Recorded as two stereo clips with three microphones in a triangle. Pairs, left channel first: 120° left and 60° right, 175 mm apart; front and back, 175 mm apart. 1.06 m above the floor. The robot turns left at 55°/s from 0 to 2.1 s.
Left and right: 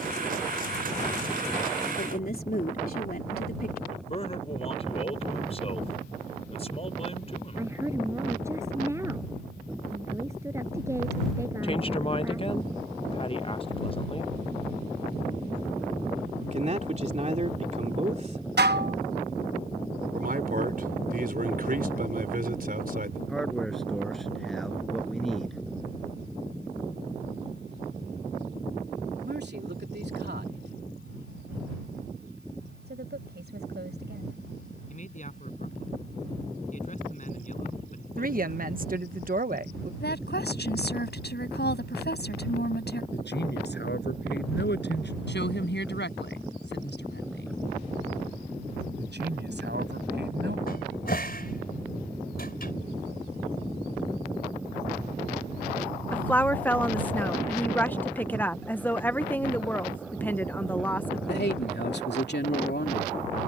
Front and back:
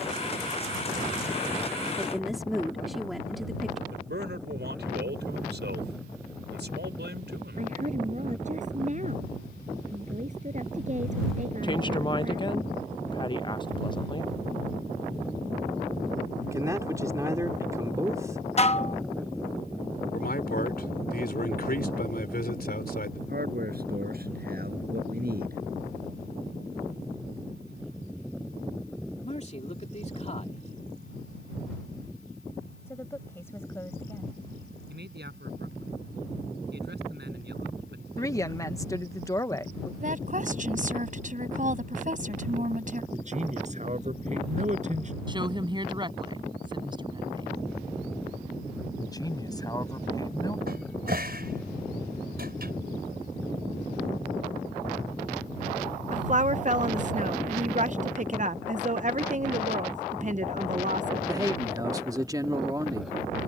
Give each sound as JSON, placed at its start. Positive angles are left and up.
{"t": 2.0, "sound": "a woman speaking", "azimuth_deg": 100}
{"t": 3.9, "sound": "a man speaking", "azimuth_deg": 175}
{"t": 7.6, "sound": "a woman speaking", "azimuth_deg": -135}
{"t": 11.6, "sound": "a woman speaking", "azimuth_deg": 65}
{"t": 16.4, "sound": "a man speaking", "azimuth_deg": -110}
{"t": 18.6, "sound": "dishes clattering", "azimuth_deg": -50}
{"t": 20.1, "sound": "a man speaking", "azimuth_deg": -30}
{"t": 23.3, "sound": "a man speaking", "azimuth_deg": -150}
{"t": 29.2, "sound": "a man speaking", "azimuth_deg": -50}
{"t": 32.9, "sound": "a woman speaking", "azimuth_deg": -75}
{"t": 34.9, "sound": "a man speaking", "azimuth_deg": 165}
{"t": 38.2, "sound": "a woman speaking", "azimuth_deg": -65}
{"t": 40.0, "sound": "a woman speaking", "azimuth_deg": 135}
{"t": 43.1, "sound": "a man speaking", "azimuth_deg": 130}
{"t": 45.3, "sound": "a woman speaking", "azimuth_deg": 115}
{"t": 49.0, "sound": "a man speaking", "azimuth_deg": -70}
{"t": 50.7, "sound": "a cupboard door", "azimuth_deg": 150}
{"t": 56.1, "sound": "a woman speaking", "azimuth_deg": -165}
{"t": 61.3, "sound": "a man speaking", "azimuth_deg": 110}